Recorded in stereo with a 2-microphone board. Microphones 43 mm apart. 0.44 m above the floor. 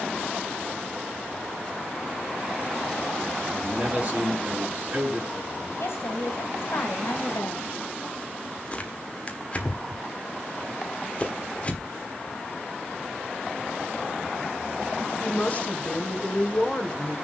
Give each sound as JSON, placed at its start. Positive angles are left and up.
{"t": 3.4, "sound": "a man speaking", "side_deg": -25, "distance_m": 5.5}
{"t": 5.8, "sound": "a woman speaking", "side_deg": 60, "distance_m": 2.0}
{"t": 8.7, "sound": "tearing paper", "side_deg": 25, "distance_m": 1.5}
{"t": 15.2, "sound": "a woman speaking", "side_deg": 30, "distance_m": 1.9}